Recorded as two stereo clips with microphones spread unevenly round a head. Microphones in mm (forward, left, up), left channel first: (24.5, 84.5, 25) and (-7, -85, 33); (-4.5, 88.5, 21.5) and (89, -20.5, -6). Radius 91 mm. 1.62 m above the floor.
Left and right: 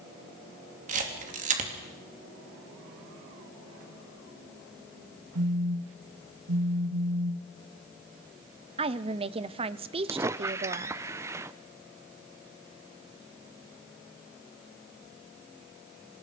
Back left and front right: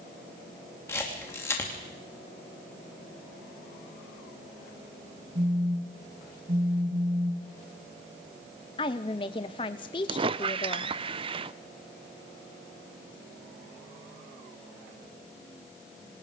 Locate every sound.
0.9 s a camera shutter: 150° right, 3 m
5.3 s a phone buzzing: 105° right, 1.1 m
8.8 s a woman speaking: 160° right, 0.8 m
10.1 s a squeak: 60° right, 0.5 m